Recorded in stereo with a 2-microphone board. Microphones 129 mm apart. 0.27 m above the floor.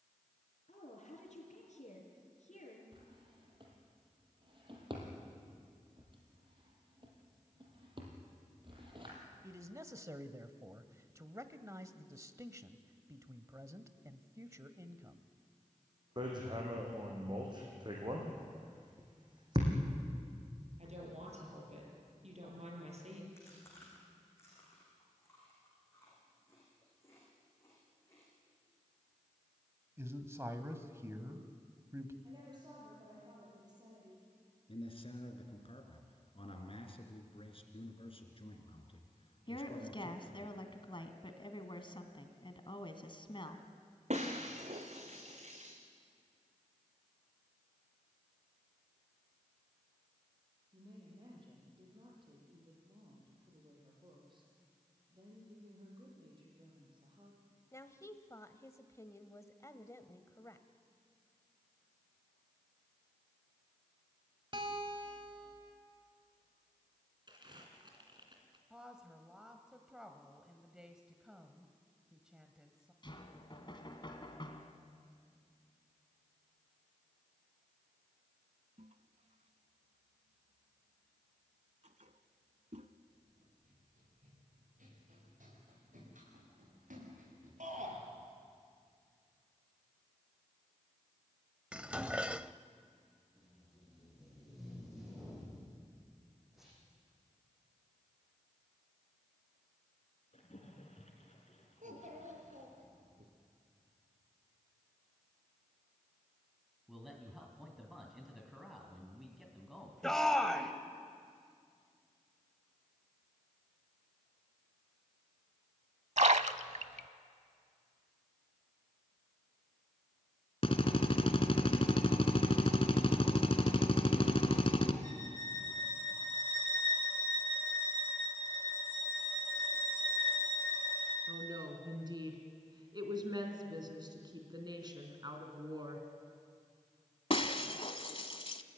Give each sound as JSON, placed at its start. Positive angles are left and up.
{"t": 0.7, "sound": "a woman speaking", "side_deg": 60, "distance_m": 4.5}
{"t": 2.9, "sound": "a drawer", "side_deg": -40, "distance_m": 4.5}
{"t": 9.4, "sound": "a man speaking", "side_deg": -25, "distance_m": 1.1}
{"t": 16.2, "sound": "hammering", "side_deg": -35, "distance_m": 4.5}
{"t": 20.8, "sound": "a woman speaking", "side_deg": -55, "distance_m": 7.5}
{"t": 23.4, "sound": "chewing", "side_deg": 20, "distance_m": 8.0}
{"t": 30.0, "sound": "a man speaking", "side_deg": -20, "distance_m": 1.7}
{"t": 32.2, "sound": "a woman speaking", "side_deg": -35, "distance_m": 8.5}
{"t": 34.7, "sound": "a man speaking", "side_deg": 45, "distance_m": 3.0}
{"t": 39.5, "sound": "a woman speaking", "side_deg": 40, "distance_m": 2.0}
{"t": 44.1, "sound": "breaking glass", "side_deg": -60, "distance_m": 3.0}
{"t": 50.7, "sound": "a woman speaking", "side_deg": -40, "distance_m": 7.5}
{"t": 57.7, "sound": "a woman speaking", "side_deg": 25, "distance_m": 1.2}
{"t": 64.5, "sound": "a guitar", "side_deg": -40, "distance_m": 1.8}
{"t": 67.3, "sound": "crumpling", "side_deg": -35, "distance_m": 3.0}
{"t": 68.7, "sound": "a woman speaking", "side_deg": -5, "distance_m": 1.4}
{"t": 73.0, "sound": "knocking", "side_deg": 40, "distance_m": 1.9}
{"t": 78.8, "sound": "a toilet flushing", "side_deg": -65, "distance_m": 1.1}
{"t": 83.1, "sound": "running footsteps", "side_deg": -85, "distance_m": 9.5}
{"t": 87.6, "sound": "a shout", "side_deg": -70, "distance_m": 6.0}
{"t": 91.7, "sound": "dishes clattering", "side_deg": -10, "distance_m": 0.6}
{"t": 93.4, "sound": "tape being pulled", "side_deg": 0, "distance_m": 8.5}
{"t": 100.3, "sound": "a splash", "side_deg": 55, "distance_m": 3.5}
{"t": 101.8, "sound": "a child speaking", "side_deg": -75, "distance_m": 4.0}
{"t": 106.9, "sound": "a man speaking", "side_deg": 0, "distance_m": 2.5}
{"t": 110.0, "sound": "a shout", "side_deg": 5, "distance_m": 1.3}
{"t": 116.2, "sound": "a splash", "side_deg": -65, "distance_m": 0.7}
{"t": 120.6, "sound": "a drill", "side_deg": 45, "distance_m": 1.4}
{"t": 125.0, "sound": "a violin", "side_deg": 25, "distance_m": 7.0}
{"t": 131.3, "sound": "a woman speaking", "side_deg": -35, "distance_m": 3.0}
{"t": 137.3, "sound": "breaking glass", "side_deg": 45, "distance_m": 1.0}